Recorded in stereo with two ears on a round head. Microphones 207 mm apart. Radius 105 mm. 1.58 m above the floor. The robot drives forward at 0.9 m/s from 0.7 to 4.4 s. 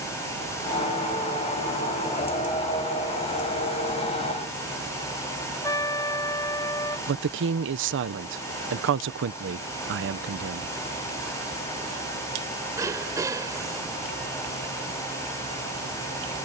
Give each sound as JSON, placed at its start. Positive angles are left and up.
{"t": 5.6, "sound": "a trumpet", "side_deg": 15}
{"t": 7.1, "sound": "a woman speaking", "side_deg": -60}
{"t": 12.8, "sound": "throat clearing", "side_deg": -15}